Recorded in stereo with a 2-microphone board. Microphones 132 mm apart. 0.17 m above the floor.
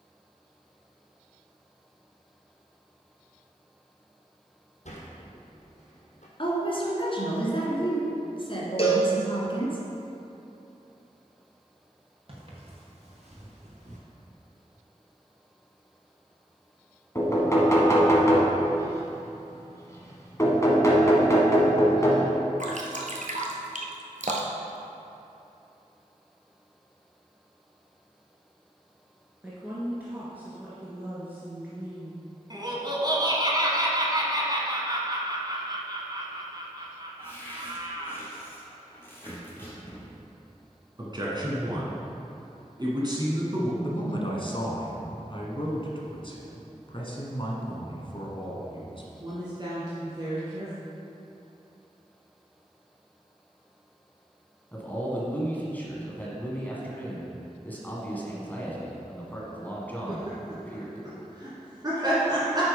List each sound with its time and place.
4.8 s a sliding door: 60° left (ahead or behind), 2.0 m
6.4 s a woman speaking: 40° left (ahead or behind), 2 m
8.8 s a cowbell: 45° left (ahead or behind), 1.7 m
12.3 s footsteps: 45° right (ahead or behind), 2.5 m; by 14.0 s 60° right (ahead or behind), 3 m
17.1 s knocking: 25° left (ahead or behind), 1.4 m
22.6 s dripping: 70° right (ahead or behind), 1.1 m
29.4 s a woman speaking: 15° right (ahead or behind), 2 m
32.5 s laughter: 30° right (ahead or behind), 1.5 m
37.2 s a cupboard door: 15° left (ahead or behind), 2.5 m
41.0 s a man speaking: 35° right (ahead or behind), 1.9 m
43.8 s a man speaking: 40° left (ahead or behind), 1.6 m
49.2 s a woman speaking: 35° right (ahead or behind), 1.6 m
54.7 s a man speaking: 15° left (ahead or behind), 1.8 m
60.1 s laughter: 30° right (ahead or behind), 1.9 m